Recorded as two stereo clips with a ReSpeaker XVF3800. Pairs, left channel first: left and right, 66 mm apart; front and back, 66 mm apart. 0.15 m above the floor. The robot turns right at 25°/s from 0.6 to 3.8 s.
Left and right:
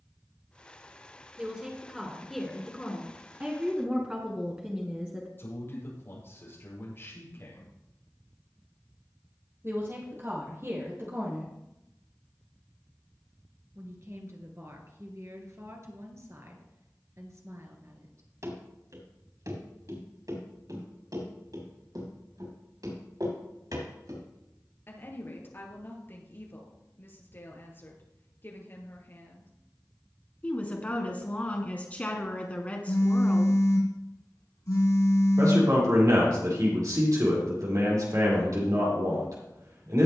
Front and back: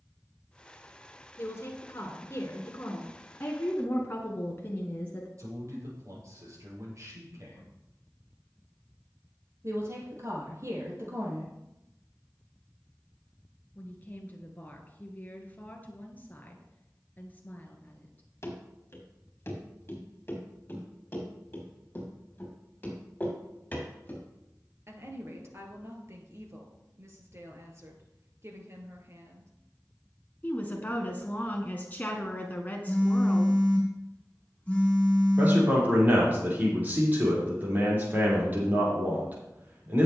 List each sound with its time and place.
1.4 s a woman speaking: 20° right, 2.5 m; by 3.1 s 25° left, 2.5 m
3.4 s a woman speaking: 35° right, 1.4 m; by 5.3 s 25° right, 1.4 m
5.4 s a man speaking: 145° left, 6.5 m
9.6 s a woman speaking: 140° right, 4 m
13.8 s a woman speaking: 60° right, 2 m
18.4 s running footsteps: 50° right, 4 m; by 24.2 s 65° right, 8 m
24.9 s a woman speaking: 140° left, 2.5 m
30.4 s a woman speaking: 40° left, 1.4 m
32.9 s a phone buzzing: 70° left, 3.5 m
35.4 s a man speaking: 120° right, 6 m